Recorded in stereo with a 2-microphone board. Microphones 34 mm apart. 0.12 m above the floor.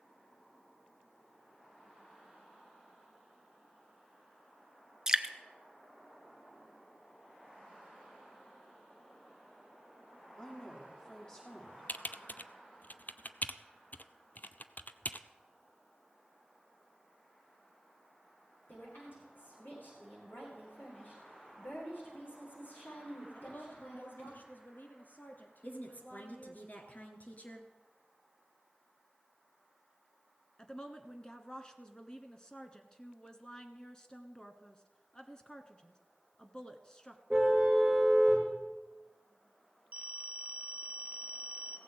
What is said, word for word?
I know Frank's phone. They were attics, richly and brightly furnished, burnished recesses shining with Dutch wells. Josh was relieving Sergeant. Isn't it splendid to be that kind, teacher? At the moment when Gavroche was relieving a sergeant who was lying near a stone doorpost of his cartridges, a bullet struck.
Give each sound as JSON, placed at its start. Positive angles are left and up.
{"t": 5.1, "sound": "dripping", "side_deg": -15, "distance_m": 0.8}
{"t": 10.4, "sound": "a woman speaking", "side_deg": 25, "distance_m": 5.5}
{"t": 11.9, "sound": "typing on a keyboard", "side_deg": 55, "distance_m": 0.5}
{"t": 18.7, "sound": "a woman speaking", "side_deg": 70, "distance_m": 9.0}
{"t": 23.4, "sound": "a woman speaking", "side_deg": 60, "distance_m": 2.5}
{"t": 25.6, "sound": "a woman speaking", "side_deg": 45, "distance_m": 2.5}
{"t": 30.6, "sound": "a woman speaking", "side_deg": 20, "distance_m": 1.2}
{"t": 37.3, "sound": "a car horn", "side_deg": -10, "distance_m": 4.5}
{"t": 39.9, "sound": "a phone ringing", "side_deg": -40, "distance_m": 1.9}